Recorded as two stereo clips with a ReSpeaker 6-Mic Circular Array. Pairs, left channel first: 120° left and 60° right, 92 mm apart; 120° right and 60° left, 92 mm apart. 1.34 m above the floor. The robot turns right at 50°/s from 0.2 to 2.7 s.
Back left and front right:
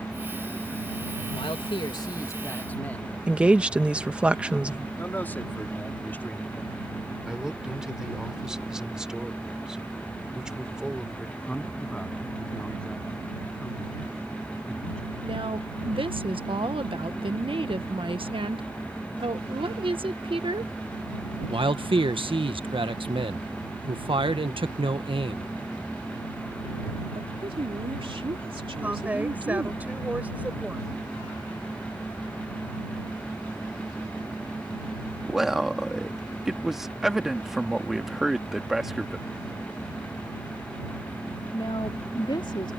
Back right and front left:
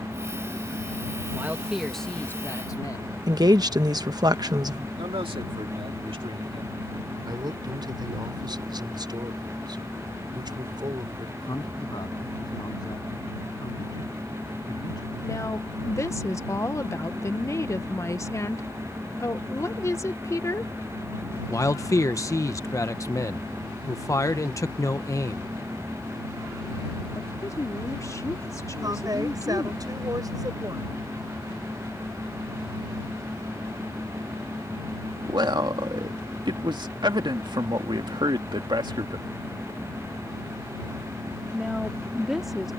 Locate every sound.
1.3 s a man speaking: 125° left; by 3.1 s 170° right
3.3 s a woman speaking: 15° left
5.0 s a man speaking: 50° left
7.3 s a man speaking: 25° left
11.4 s a man speaking: 160° right
15.2 s a woman speaking: 65° right
21.5 s a man speaking: 65° right
27.1 s a woman speaking: 65° right
28.8 s a woman speaking: 15° left
35.2 s a man speaking: 25° left
41.5 s a woman speaking: 145° left